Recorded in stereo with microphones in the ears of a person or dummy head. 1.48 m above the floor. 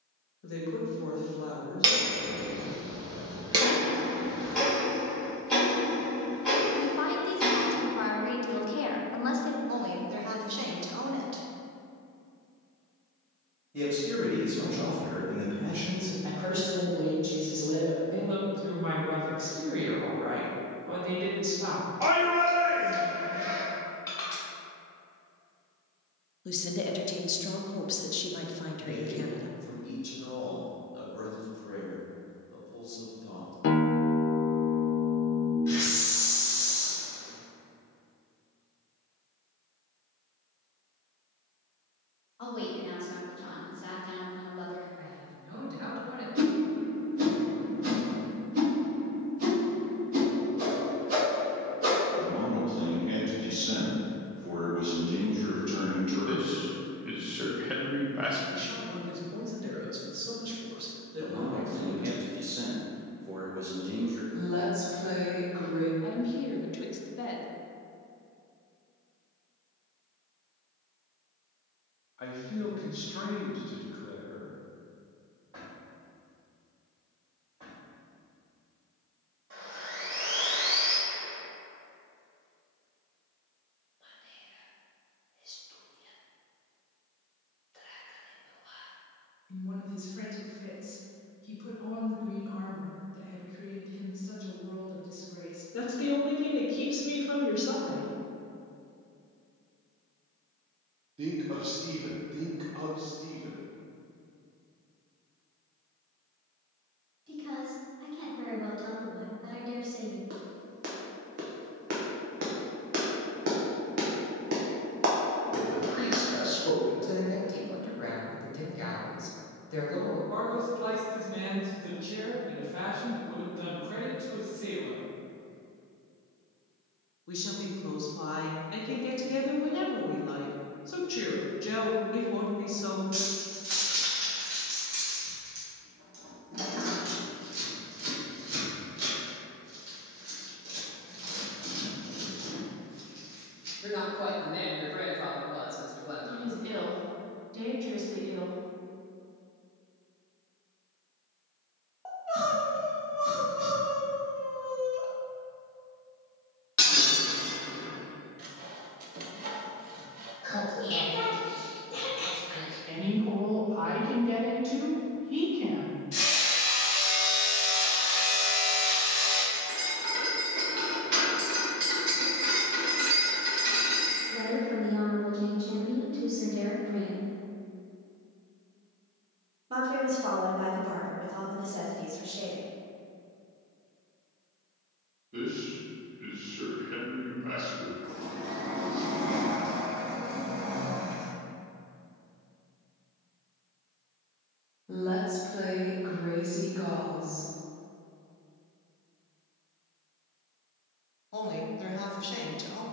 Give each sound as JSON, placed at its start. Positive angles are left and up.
{"t": 0.4, "sound": "a woman speaking", "side_deg": 60, "distance_m": 1.2}
{"t": 1.8, "sound": "hammering", "side_deg": -25, "distance_m": 1.0}
{"t": 3.6, "sound": "ticking", "side_deg": 5, "distance_m": 1.8}
{"t": 6.8, "sound": "a woman speaking", "side_deg": 75, "distance_m": 0.7}
{"t": 9.7, "sound": "a woman speaking", "side_deg": -70, "distance_m": 0.7}
{"t": 13.7, "sound": "a man speaking", "side_deg": -20, "distance_m": 1.6}
{"t": 16.2, "sound": "a woman speaking", "side_deg": -30, "distance_m": 1.7}
{"t": 18.1, "sound": "a woman speaking", "side_deg": -65, "distance_m": 1.2}
{"t": 22.0, "sound": "a shout", "side_deg": -15, "distance_m": 1.5}
{"t": 24.1, "sound": "crushing", "side_deg": 20, "distance_m": 1.1}
{"t": 26.4, "sound": "a woman speaking", "side_deg": 45, "distance_m": 0.5}
{"t": 28.8, "sound": "a man speaking", "side_deg": 80, "distance_m": 0.9}
{"t": 33.6, "sound": "a guitar", "side_deg": 70, "distance_m": 0.8}
{"t": 35.7, "sound": "a hiss", "side_deg": 20, "distance_m": 1.3}
{"t": 42.4, "sound": "a woman speaking", "side_deg": 25, "distance_m": 1.3}
{"t": 45.0, "sound": "a man speaking", "side_deg": -55, "distance_m": 1.9}
{"t": 46.4, "sound": "a whoosh", "side_deg": -45, "distance_m": 1.5}
{"t": 52.1, "sound": "a man speaking", "side_deg": -30, "distance_m": 1.9}
{"t": 56.2, "sound": "a man speaking", "side_deg": -5, "distance_m": 0.7}
{"t": 58.5, "sound": "a man speaking", "side_deg": -55, "distance_m": 1.1}
{"t": 61.1, "sound": "a man speaking", "side_deg": -15, "distance_m": 0.5}
{"t": 64.3, "sound": "a woman speaking", "side_deg": -70, "distance_m": 1.4}
{"t": 66.0, "sound": "a woman speaking", "side_deg": 65, "distance_m": 0.6}
{"t": 72.2, "sound": "a man speaking", "side_deg": 55, "distance_m": 0.6}
{"t": 75.5, "sound": "a drawer", "side_deg": -30, "distance_m": 1.8}
{"t": 79.5, "sound": "sawing", "side_deg": -50, "distance_m": 1.1}
{"t": 84.0, "sound": "whispering", "side_deg": 5, "distance_m": 1.8}
{"t": 89.5, "sound": "a woman speaking", "side_deg": 50, "distance_m": 1.6}
{"t": 95.7, "sound": "a woman speaking", "side_deg": 80, "distance_m": 0.8}
{"t": 101.2, "sound": "a man speaking", "side_deg": -30, "distance_m": 0.6}
{"t": 107.3, "sound": "a woman speaking", "side_deg": -25, "distance_m": 2.0}
{"t": 110.3, "sound": "a clap", "side_deg": -50, "distance_m": 0.7}
{"t": 115.5, "sound": "a man speaking", "side_deg": 10, "distance_m": 2.0}
{"t": 117.0, "sound": "a man speaking", "side_deg": 85, "distance_m": 0.9}
{"t": 120.3, "sound": "a man speaking", "side_deg": -20, "distance_m": 2.0}
{"t": 127.3, "sound": "a woman speaking", "side_deg": 65, "distance_m": 0.6}
{"t": 133.1, "sound": "keys jangling", "side_deg": -50, "distance_m": 0.8}
{"t": 137.1, "sound": "scissors", "side_deg": -60, "distance_m": 1.7}
{"t": 143.8, "sound": "a man speaking", "side_deg": 15, "distance_m": 1.3}
{"t": 146.2, "sound": "a woman speaking", "side_deg": -55, "distance_m": 2.0}
{"t": 152.1, "sound": "crying", "side_deg": -5, "distance_m": 0.9}
{"t": 156.8, "sound": "breaking glass", "side_deg": 15, "distance_m": 2.0}
{"t": 158.4, "sound": "sawing", "side_deg": -45, "distance_m": 0.6}
{"t": 160.4, "sound": "laughter", "side_deg": 30, "distance_m": 1.4}
{"t": 162.9, "sound": "a woman speaking", "side_deg": -30, "distance_m": 1.8}
{"t": 166.1, "sound": "hammering", "side_deg": 30, "distance_m": 1.3}
{"t": 169.5, "sound": "cutlery clinking", "side_deg": -55, "distance_m": 1.0}
{"t": 174.3, "sound": "a woman speaking", "side_deg": -50, "distance_m": 1.2}
{"t": 179.7, "sound": "a woman speaking", "side_deg": -30, "distance_m": 0.9}
{"t": 185.3, "sound": "a man speaking", "side_deg": -45, "distance_m": 1.8}
{"t": 188.0, "sound": "a zipper", "side_deg": -30, "distance_m": 1.8}
{"t": 194.9, "sound": "a woman speaking", "side_deg": 0, "distance_m": 0.8}
{"t": 201.3, "sound": "a woman speaking", "side_deg": 65, "distance_m": 1.0}